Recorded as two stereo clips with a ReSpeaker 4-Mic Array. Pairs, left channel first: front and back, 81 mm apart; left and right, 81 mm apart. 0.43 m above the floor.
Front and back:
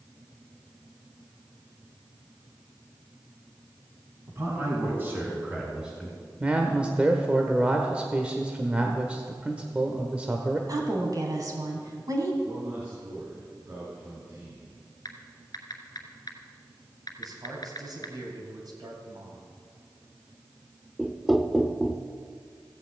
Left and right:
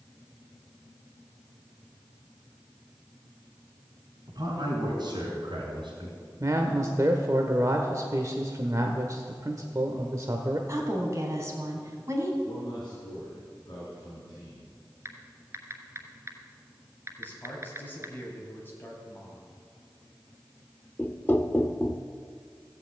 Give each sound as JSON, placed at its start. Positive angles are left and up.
{"t": 4.3, "sound": "a man speaking", "azimuth_deg": -125, "distance_m": 3.0}
{"t": 6.4, "sound": "a man speaking", "azimuth_deg": -110, "distance_m": 1.0}
{"t": 10.7, "sound": "a woman speaking", "azimuth_deg": -140, "distance_m": 2.5}
{"t": 12.4, "sound": "a man speaking", "azimuth_deg": 130, "distance_m": 4.5}
{"t": 15.1, "sound": "typing on a keyboard", "azimuth_deg": -35, "distance_m": 1.5}
{"t": 17.2, "sound": "a man speaking", "azimuth_deg": 150, "distance_m": 3.5}
{"t": 21.0, "sound": "knocking", "azimuth_deg": 85, "distance_m": 0.5}